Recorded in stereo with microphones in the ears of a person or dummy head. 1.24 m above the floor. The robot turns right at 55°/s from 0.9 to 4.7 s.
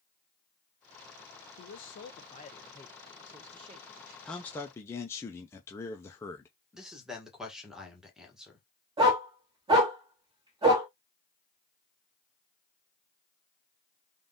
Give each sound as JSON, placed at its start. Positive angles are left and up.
{"t": 1.6, "sound": "a man speaking", "azimuth_deg": 95, "distance_m": 0.5}
{"t": 4.2, "sound": "a man speaking", "side_deg": 5, "distance_m": 0.6}
{"t": 6.7, "sound": "a man speaking", "side_deg": -5, "distance_m": 1.5}
{"t": 9.0, "sound": "a dog barking", "side_deg": -20, "distance_m": 1.0}